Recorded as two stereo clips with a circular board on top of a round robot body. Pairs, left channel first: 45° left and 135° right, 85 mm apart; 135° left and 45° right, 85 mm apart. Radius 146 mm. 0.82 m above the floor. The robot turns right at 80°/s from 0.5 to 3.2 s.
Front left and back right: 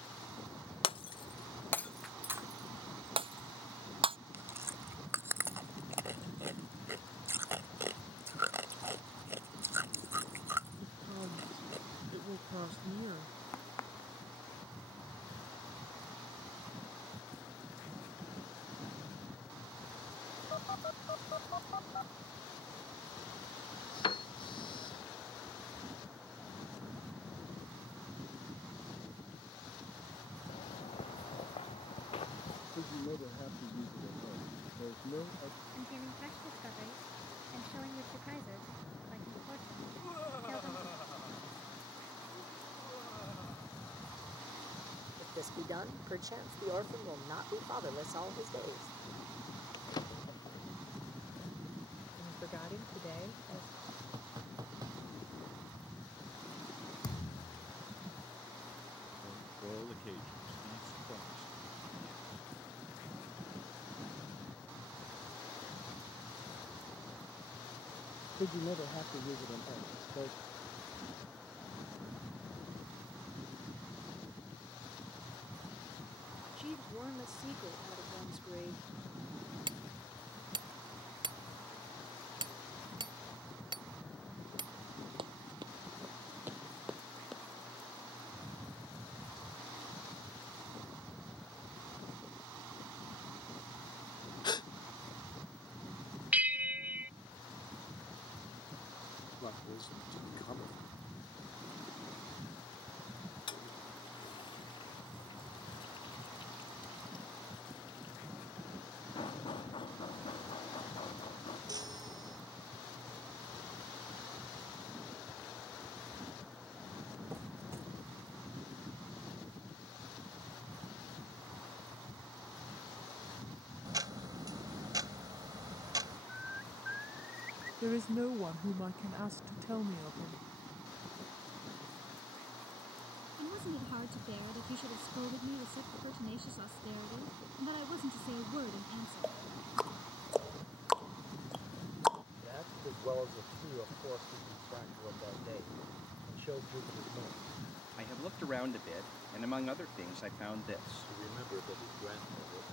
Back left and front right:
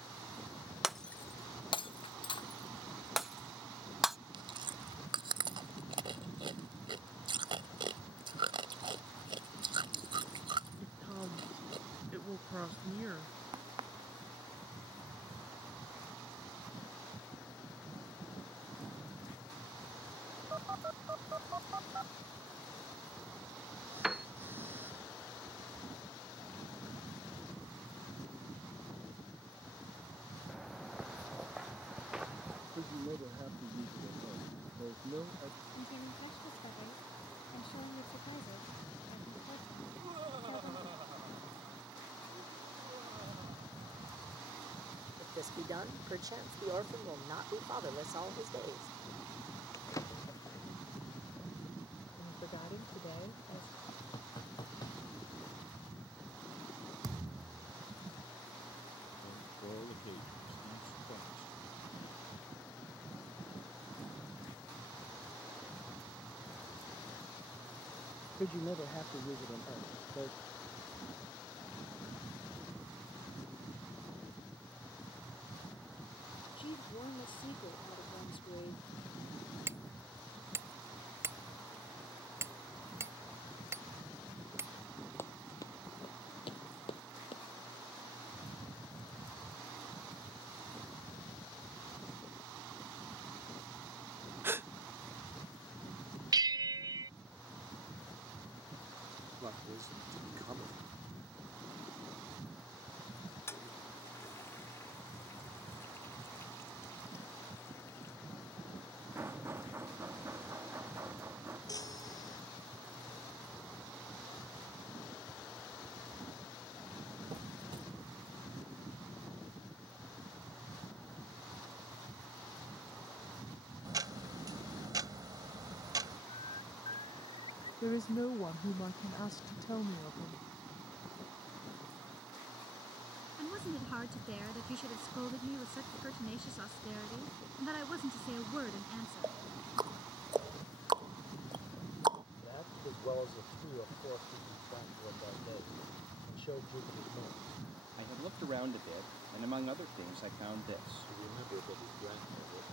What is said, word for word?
It will cross here. Because you never have to use it at home. There's no extra. I'm turning text discoveries and showing you surprises like important. If this be done, perchance the orphan will not be fatherless all his days. And you forgot him today? On all occasions, he's surprised. Because you never have to visit on Earth. But she's worn the secret out of one's grave. What was to become of him? There is no one whom I can ask to tell me of him. And wasn't it hard to bear that you should have scolded me with such pertinacious austerity, and that I wasn't to say a word in answer? That, as well as a few, of course, we keep track of that day, and show proof of his name. I had looked around a bit, and among other things, I found this. To remember that his grandmother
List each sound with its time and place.
0.8 s breaking glass: 40° left; by 4.2 s 130° right
4.3 s chewing: 70° right
10.8 s a woman speaking: 120° right
13.5 s a crack: 10° right
20.5 s a phone buzzing: 25° left
24.0 s a piano: 45° left
30.5 s footsteps: 45° left; by 32.6 s 35° left
32.8 s a man speaking: 5° left
35.8 s a woman speaking: 145° left
39.8 s laughter: 20° right
45.2 s a man speaking: 90° right
49.7 s a drawer: 85° left
52.2 s a woman speaking: 115° left
53.9 s knocking: straight behind
57.0 s a thud: straight ahead
59.2 s a man speaking: 135° left
68.4 s a man speaking: 70° left
76.6 s a woman speaking: 140° left
79.7 s hammering: 105° right
85.2 s running footsteps: 160° right; by 87.4 s 130° left
94.4 s a gasp: 20° left
96.3 s a bell: 65° right
99.4 s a man speaking: 10° left
103.5 s a toilet flushing: 75° left
109.2 s knocking: 20° left
111.7 s a chime: straight behind
117.3 s a squeak: 75° right
123.8 s ticking: 90° right
126.3 s a bird: 140° left
127.8 s a woman speaking: 170° left
133.4 s a woman speaking: 125° right
139.2 s ticking: 55° right
142.4 s a man speaking: 160° left
148.0 s a man speaking: 40° right
151.1 s a man speaking: 60° right